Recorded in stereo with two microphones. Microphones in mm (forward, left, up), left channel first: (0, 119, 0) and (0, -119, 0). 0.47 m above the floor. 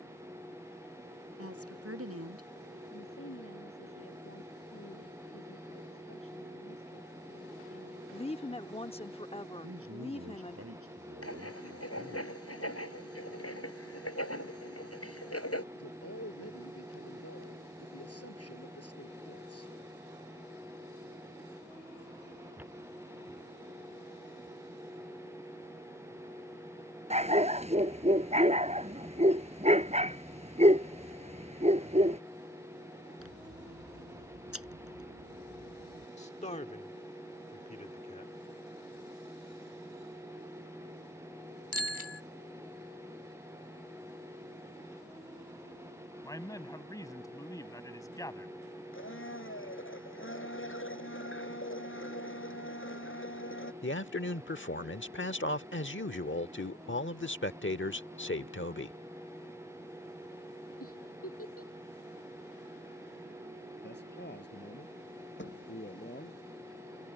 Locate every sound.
1.4 s a woman speaking: 75° right (ahead or behind); by 2.8 s 80° right
2.9 s a woman speaking: 65° left (ahead or behind)
8.1 s a woman speaking: 25° left (ahead or behind)
9.6 s a man speaking: 70° right (ahead or behind)
11.2 s writing: 75° left (ahead or behind)
15.8 s a man speaking: 85° left
22.6 s footsteps: 5° right (ahead or behind); by 26.3 s 15° right (ahead or behind)
27.1 s a dog barking: 30° right (ahead or behind)
33.2 s scissors: 75° right (ahead or behind)
36.2 s a man speaking: 30° left (ahead or behind)
41.7 s a bicycle bell: 75° left (ahead or behind)
46.2 s a man speaking: 15° left (ahead or behind)
48.9 s a blender: 60° left (ahead or behind)
53.8 s a man speaking: 55° left (ahead or behind)
60.8 s a giggle: 70° left (ahead or behind)
63.8 s a man speaking: 45° left (ahead or behind)
65.4 s a thud: 50° left (ahead or behind)